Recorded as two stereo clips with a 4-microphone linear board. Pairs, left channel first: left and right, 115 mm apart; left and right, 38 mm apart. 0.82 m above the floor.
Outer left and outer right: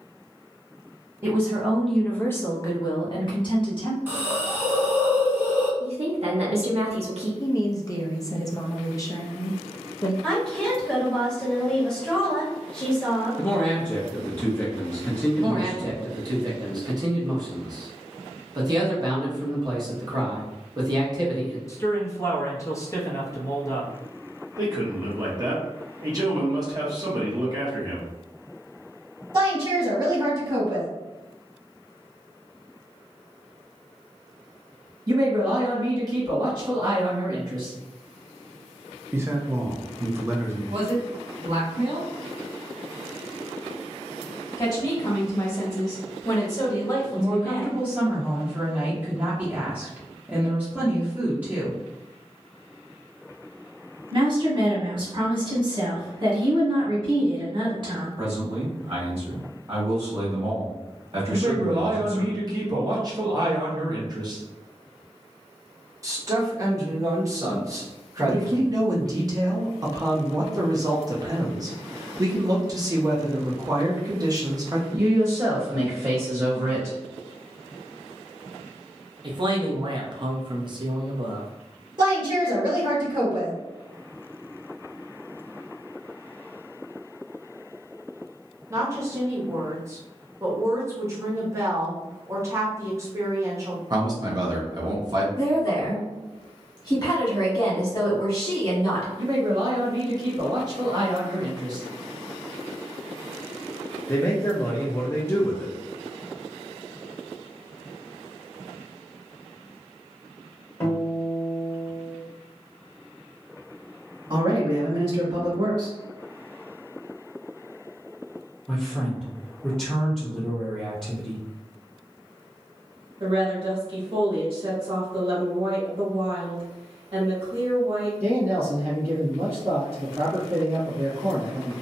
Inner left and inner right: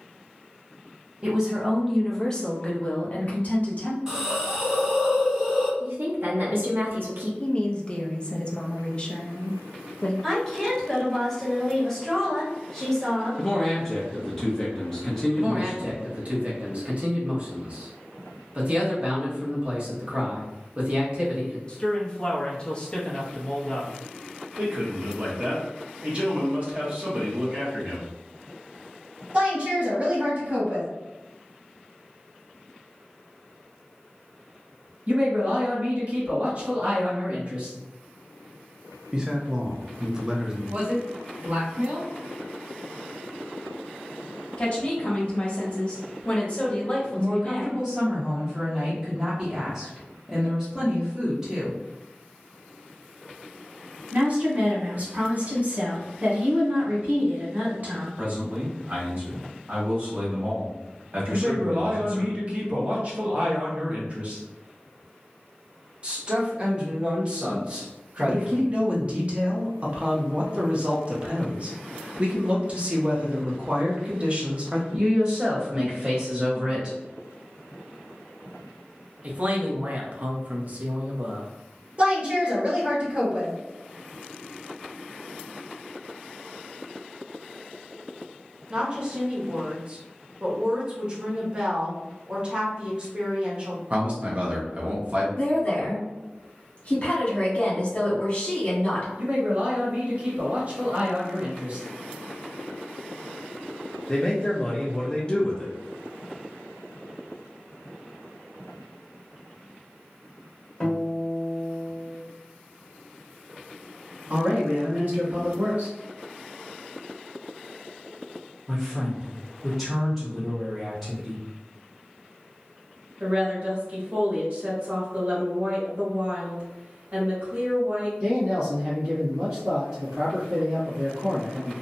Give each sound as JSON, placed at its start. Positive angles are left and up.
{"t": 1.2, "sound": "a woman speaking", "side_deg": -25, "distance_m": 0.6}
{"t": 4.1, "sound": "a hiss", "side_deg": -15, "distance_m": 0.9}
{"t": 5.8, "sound": "a woman speaking", "side_deg": -65, "distance_m": 0.8}
{"t": 7.4, "sound": "a woman speaking", "side_deg": 30, "distance_m": 0.5}
{"t": 10.2, "sound": "a woman speaking", "side_deg": 10, "distance_m": 1.0}
{"t": 13.4, "sound": "a man speaking", "side_deg": 15, "distance_m": 0.6}
{"t": 15.4, "sound": "a man speaking", "side_deg": -35, "distance_m": 0.9}
{"t": 21.7, "sound": "a man speaking", "side_deg": 25, "distance_m": 0.8}
{"t": 24.6, "sound": "a man speaking", "side_deg": -35, "distance_m": 0.8}
{"t": 29.3, "sound": "a woman speaking", "side_deg": -40, "distance_m": 1.6}
{"t": 35.1, "sound": "a man speaking", "side_deg": -40, "distance_m": 1.6}
{"t": 39.1, "sound": "a man speaking", "side_deg": -20, "distance_m": 0.5}
{"t": 40.7, "sound": "a man speaking", "side_deg": -50, "distance_m": 1.3}
{"t": 44.6, "sound": "a woman speaking", "side_deg": 30, "distance_m": 1.3}
{"t": 47.1, "sound": "a woman speaking", "side_deg": -15, "distance_m": 0.8}
{"t": 54.1, "sound": "a woman speaking", "side_deg": -45, "distance_m": 1.5}
{"t": 58.2, "sound": "a man speaking", "side_deg": -50, "distance_m": 1.5}
{"t": 61.3, "sound": "a man speaking", "side_deg": -35, "distance_m": 0.9}
{"t": 66.0, "sound": "a man speaking", "side_deg": -30, "distance_m": 1.0}
{"t": 68.3, "sound": "a man speaking", "side_deg": -35, "distance_m": 0.6}
{"t": 74.9, "sound": "a woman speaking", "side_deg": -30, "distance_m": 1.0}
{"t": 79.2, "sound": "a man speaking", "side_deg": -40, "distance_m": 0.5}
{"t": 82.0, "sound": "a woman speaking", "side_deg": -35, "distance_m": 1.4}
{"t": 88.7, "sound": "a woman speaking", "side_deg": -25, "distance_m": 1.0}
{"t": 93.9, "sound": "a man speaking", "side_deg": -35, "distance_m": 0.8}
{"t": 95.3, "sound": "a woman speaking", "side_deg": 40, "distance_m": 1.1}
{"t": 99.2, "sound": "a man speaking", "side_deg": -40, "distance_m": 1.0}
{"t": 104.1, "sound": "a man speaking", "side_deg": 25, "distance_m": 0.5}
{"t": 110.8, "sound": "a guitar", "side_deg": 20, "distance_m": 1.0}
{"t": 114.3, "sound": "a man speaking", "side_deg": -35, "distance_m": 1.5}
{"t": 118.7, "sound": "a man speaking", "side_deg": 5, "distance_m": 0.8}
{"t": 123.2, "sound": "a woman speaking", "side_deg": -50, "distance_m": 1.5}
{"t": 128.2, "sound": "a man speaking", "side_deg": -25, "distance_m": 1.3}